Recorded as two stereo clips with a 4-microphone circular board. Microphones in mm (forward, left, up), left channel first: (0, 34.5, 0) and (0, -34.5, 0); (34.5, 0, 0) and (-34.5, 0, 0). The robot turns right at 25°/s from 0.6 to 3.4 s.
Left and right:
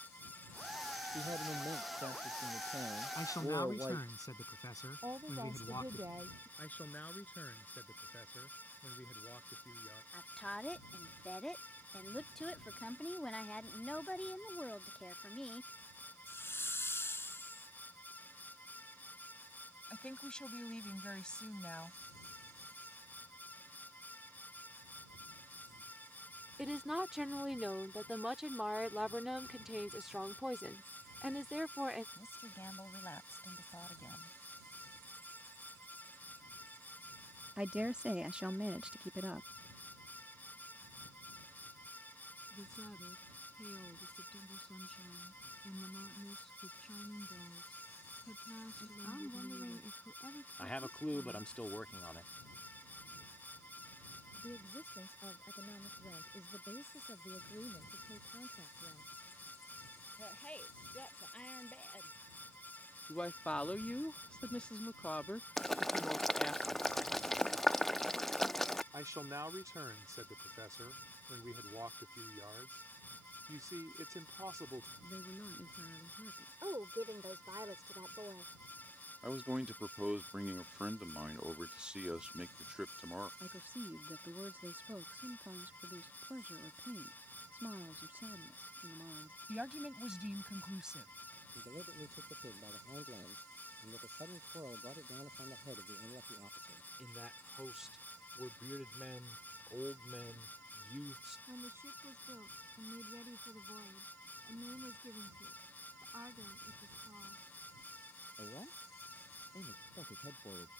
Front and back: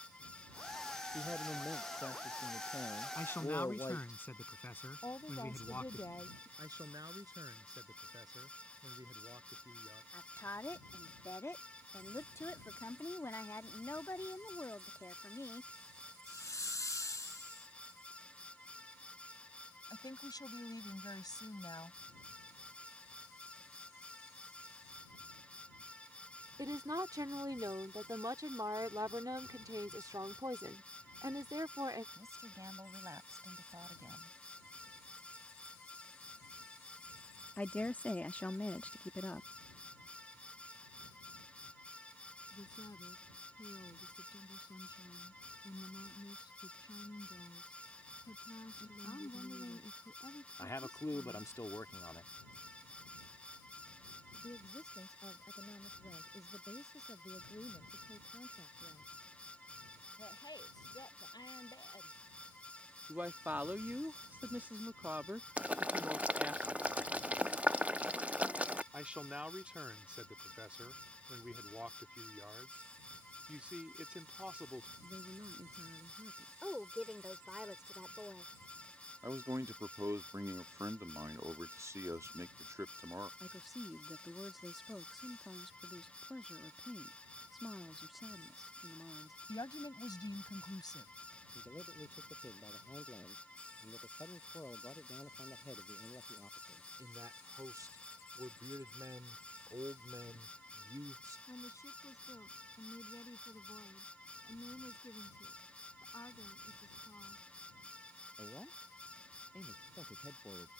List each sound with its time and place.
1.1 s a man speaking: 95° right; by 4.2 s 40° right
3.1 s a man speaking: 55° left; by 6.0 s 60° left
5.0 s a woman speaking: 45° right
6.6 s a man speaking: 155° left
10.1 s a woman speaking: 10° left
16.3 s a hiss: 40° left
19.9 s a woman speaking: 10° left
26.6 s a woman speaking: 175° right
32.1 s a woman speaking: 140° left
37.6 s a woman speaking: 35° right
42.5 s a woman speaking: 5° left
48.8 s a woman speaking: 15° left
50.6 s a man speaking: 20° left
54.4 s a woman speaking: 35° left
60.2 s a woman speaking: 15° left
63.1 s a woman speaking: 145° left
65.6 s boiling: 165° left
68.9 s a man speaking: 110° right
75.0 s a woman speaking: 155° left
76.6 s a woman speaking: 100° right
79.2 s a man speaking: 165° right
83.4 s a woman speaking: 90° right
89.5 s a woman speaking: 10° right
91.5 s a man speaking: 60° right
97.0 s a man speaking: 175° right
101.5 s a woman speaking: 40° right
108.4 s a man speaking: 95° left